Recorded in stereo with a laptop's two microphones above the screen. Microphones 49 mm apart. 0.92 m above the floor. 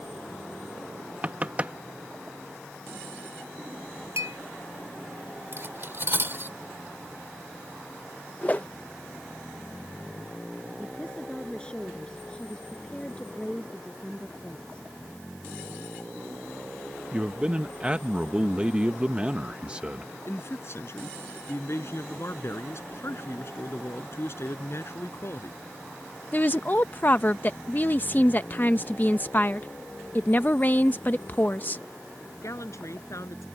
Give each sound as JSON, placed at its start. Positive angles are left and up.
{"t": 1.2, "sound": "knocking", "side_deg": -30}
{"t": 4.2, "sound": "a clink", "side_deg": -70}
{"t": 5.5, "sound": "cutlery clinking", "side_deg": -50}
{"t": 8.4, "sound": "a whoosh", "side_deg": 30}
{"t": 10.8, "sound": "a woman speaking", "side_deg": 20}
{"t": 17.1, "sound": "a man speaking", "side_deg": -20}
{"t": 20.2, "sound": "a man speaking", "side_deg": 60}
{"t": 26.3, "sound": "a woman speaking", "side_deg": 35}
{"t": 32.4, "sound": "a woman speaking", "side_deg": 80}